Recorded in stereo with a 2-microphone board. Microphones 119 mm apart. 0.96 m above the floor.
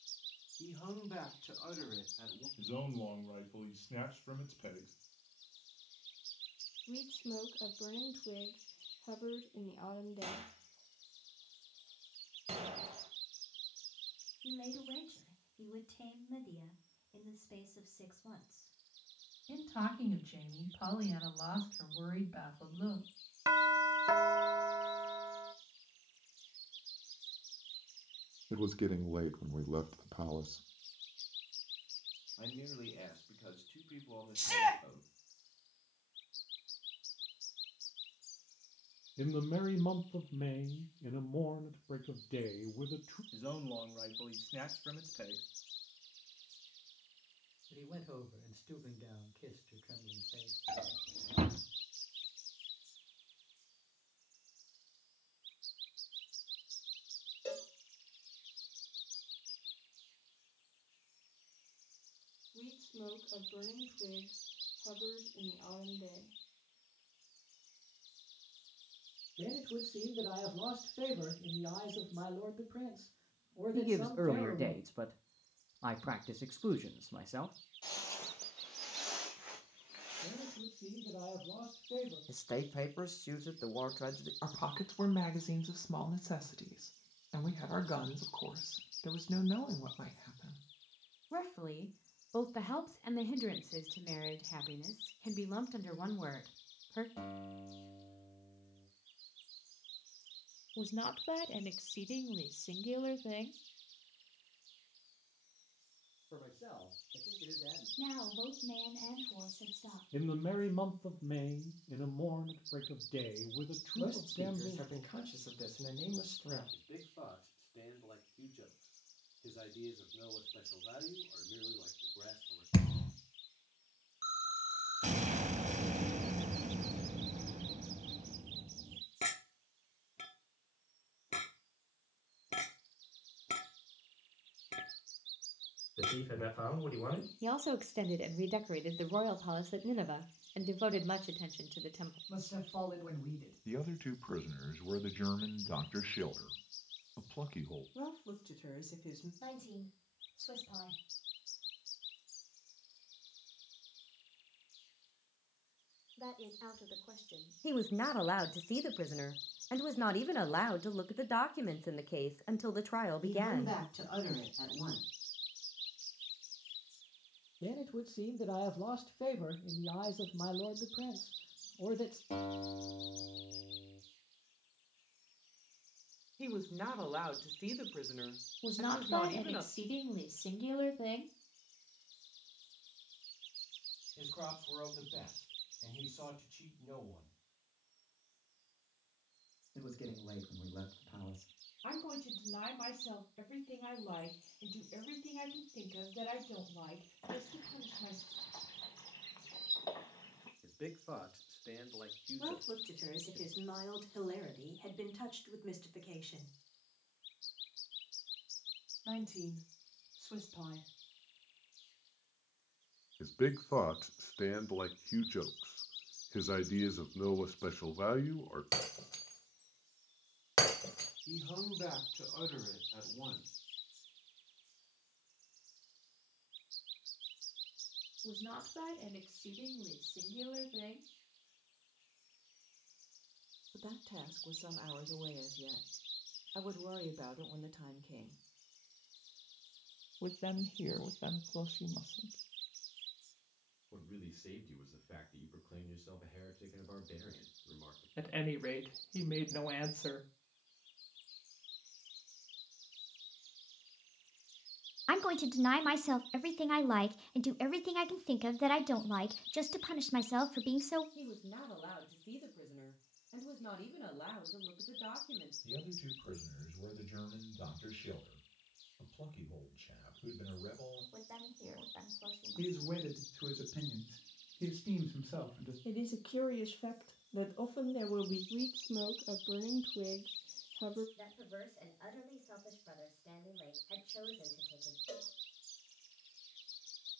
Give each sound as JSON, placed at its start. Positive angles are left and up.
{"t": 0.6, "sound": "a man speaking", "side_deg": 25, "distance_m": 2.0}
{"t": 2.6, "sound": "a man speaking", "side_deg": 60, "distance_m": 1.9}
{"t": 6.9, "sound": "a woman speaking", "side_deg": 45, "distance_m": 1.0}
{"t": 10.2, "sound": "a gunshot", "side_deg": -60, "distance_m": 0.9}
{"t": 14.4, "sound": "a woman speaking", "side_deg": 20, "distance_m": 3.0}
{"t": 19.5, "sound": "a woman speaking", "side_deg": 15, "distance_m": 4.5}
{"t": 23.5, "sound": "a doorbell", "side_deg": -30, "distance_m": 0.7}
{"t": 28.5, "sound": "a man speaking", "side_deg": -50, "distance_m": 0.7}
{"t": 32.4, "sound": "a man speaking", "side_deg": 65, "distance_m": 1.9}
{"t": 34.4, "sound": "a shout", "side_deg": -5, "distance_m": 2.0}
{"t": 39.2, "sound": "a man speaking", "side_deg": 75, "distance_m": 0.8}
{"t": 43.3, "sound": "a man speaking", "side_deg": 20, "distance_m": 1.2}
{"t": 47.7, "sound": "a man speaking", "side_deg": -20, "distance_m": 2.0}
{"t": 50.7, "sound": "a drawer", "side_deg": -60, "distance_m": 0.5}
{"t": 57.5, "sound": "a cowbell", "side_deg": 20, "distance_m": 3.0}
{"t": 62.5, "sound": "a woman speaking", "side_deg": 55, "distance_m": 2.5}
{"t": 69.4, "sound": "a man speaking", "side_deg": -25, "distance_m": 3.0}
{"t": 73.7, "sound": "a man speaking", "side_deg": -25, "distance_m": 0.6}
{"t": 77.8, "sound": "footsteps", "side_deg": 35, "distance_m": 1.2}
{"t": 80.2, "sound": "a man speaking", "side_deg": 60, "distance_m": 2.0}
{"t": 82.3, "sound": "a man speaking", "side_deg": 25, "distance_m": 0.7}
{"t": 84.4, "sound": "a woman speaking", "side_deg": 35, "distance_m": 1.3}
{"t": 91.3, "sound": "a woman speaking", "side_deg": 20, "distance_m": 1.0}
{"t": 97.2, "sound": "a guitar", "side_deg": 30, "distance_m": 2.5}
{"t": 100.8, "sound": "a woman speaking", "side_deg": 70, "distance_m": 0.6}
{"t": 106.3, "sound": "a man speaking", "side_deg": 50, "distance_m": 1.7}
{"t": 108.0, "sound": "a woman speaking", "side_deg": 70, "distance_m": 2.5}
{"t": 110.1, "sound": "a man speaking", "side_deg": 55, "distance_m": 1.0}
{"t": 114.0, "sound": "a man speaking", "side_deg": 40, "distance_m": 1.8}
{"t": 116.7, "sound": "a man speaking", "side_deg": 55, "distance_m": 2.5}
{"t": 122.7, "sound": "a thud", "side_deg": 40, "distance_m": 1.0}
{"t": 124.2, "sound": "an explosion", "side_deg": -85, "distance_m": 0.8}
{"t": 129.2, "sound": "a clink", "side_deg": 70, "distance_m": 1.2}
{"t": 136.0, "sound": "a man speaking", "side_deg": 20, "distance_m": 4.5}
{"t": 137.4, "sound": "a woman speaking", "side_deg": -65, "distance_m": 0.6}
{"t": 142.3, "sound": "a man speaking", "side_deg": 25, "distance_m": 4.5}
{"t": 143.7, "sound": "a man speaking", "side_deg": 10, "distance_m": 0.8}
{"t": 147.9, "sound": "a woman speaking", "side_deg": 40, "distance_m": 1.8}
{"t": 149.4, "sound": "a woman speaking", "side_deg": 45, "distance_m": 3.0}
{"t": 156.2, "sound": "a woman speaking", "side_deg": -25, "distance_m": 1.6}
{"t": 157.6, "sound": "a woman speaking", "side_deg": 20, "distance_m": 0.7}
{"t": 163.2, "sound": "a man speaking", "side_deg": 40, "distance_m": 3.5}
{"t": 167.6, "sound": "a man speaking", "side_deg": 35, "distance_m": 1.0}
{"t": 172.3, "sound": "a guitar", "side_deg": 75, "distance_m": 2.0}
{"t": 176.4, "sound": "a woman speaking", "side_deg": -5, "distance_m": 1.3}
{"t": 178.6, "sound": "a woman speaking", "side_deg": 50, "distance_m": 1.6}
{"t": 184.2, "sound": "a man speaking", "side_deg": 15, "distance_m": 4.0}
{"t": 189.8, "sound": "a man speaking", "side_deg": 30, "distance_m": 3.0}
{"t": 191.8, "sound": "a woman speaking", "side_deg": 65, "distance_m": 2.0}
{"t": 197.2, "sound": "a squeak", "side_deg": 30, "distance_m": 0.9}
{"t": 200.6, "sound": "a man speaking", "side_deg": -5, "distance_m": 1.3}
{"t": 202.4, "sound": "a woman speaking", "side_deg": 0, "distance_m": 3.5}
{"t": 209.1, "sound": "a woman speaking", "side_deg": -5, "distance_m": 2.0}
{"t": 213.2, "sound": "a man speaking", "side_deg": 20, "distance_m": 0.6}
{"t": 218.7, "sound": "breaking glass", "side_deg": 30, "distance_m": 1.7}
{"t": 221.3, "sound": "a man speaking", "side_deg": 10, "distance_m": 3.5}
{"t": 228.2, "sound": "a woman speaking", "side_deg": 0, "distance_m": 2.5}
{"t": 233.7, "sound": "a woman speaking", "side_deg": -45, "distance_m": 1.0}
{"t": 240.2, "sound": "a woman speaking", "side_deg": 70, "distance_m": 0.5}
{"t": 243.9, "sound": "a man speaking", "side_deg": 15, "distance_m": 2.0}
{"t": 248.2, "sound": "a woman speaking", "side_deg": 10, "distance_m": 1.6}
{"t": 255.1, "sound": "a woman speaking", "side_deg": -5, "distance_m": 0.6}
{"t": 261.1, "sound": "a woman speaking", "side_deg": 55, "distance_m": 1.6}
{"t": 265.6, "sound": "a man speaking", "side_deg": 65, "distance_m": 3.0}
{"t": 271.1, "sound": "a woman speaking", "side_deg": -20, "distance_m": 2.5}
{"t": 272.6, "sound": "a man speaking", "side_deg": -15, "distance_m": 2.0}
{"t": 275.9, "sound": "a woman speaking", "side_deg": 45, "distance_m": 1.5}
{"t": 278.5, "sound": "a woman speaking", "side_deg": -45, "distance_m": 0.5}
{"t": 281.2, "sound": "a woman speaking", "side_deg": 0, "distance_m": 3.5}
{"t": 285.1, "sound": "a cowbell", "side_deg": 10, "distance_m": 2.5}